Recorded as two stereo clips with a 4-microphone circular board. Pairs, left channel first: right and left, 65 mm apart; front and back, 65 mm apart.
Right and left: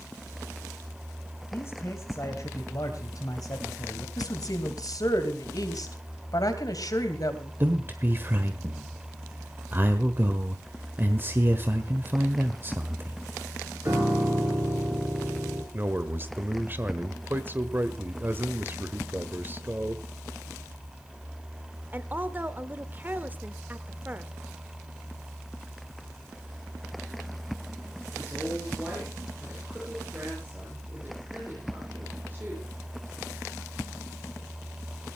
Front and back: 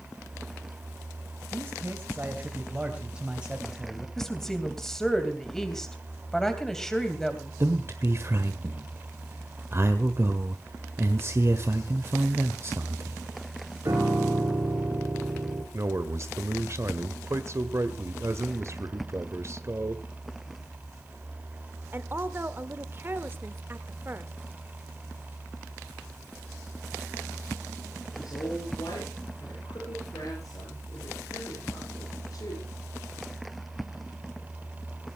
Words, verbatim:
These cases I attribute largely to my secretary. This would seem absurd in the East, but I can assure you that... Don't be frightened. I will go and see if I can find out something. Nowhere was the moon shining quite so brightly as in Mister Hoopdriver's skull. And although a little carelessness at the first... His old wife and a crippled grandson was extremely confident too.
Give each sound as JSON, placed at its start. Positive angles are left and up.
{"t": 1.5, "sound": "a man speaking", "azimuth_deg": -135, "distance_m": 2.0}
{"t": 4.2, "sound": "a woman speaking", "azimuth_deg": -80, "distance_m": 3.0}
{"t": 7.6, "sound": "a man speaking", "azimuth_deg": 140, "distance_m": 1.4}
{"t": 13.8, "sound": "a piano", "azimuth_deg": 140, "distance_m": 3.0}
{"t": 15.7, "sound": "a man speaking", "azimuth_deg": 145, "distance_m": 1.3}
{"t": 21.9, "sound": "a woman speaking", "azimuth_deg": 140, "distance_m": 1.2}
{"t": 28.1, "sound": "a woman speaking", "azimuth_deg": 30, "distance_m": 8.5}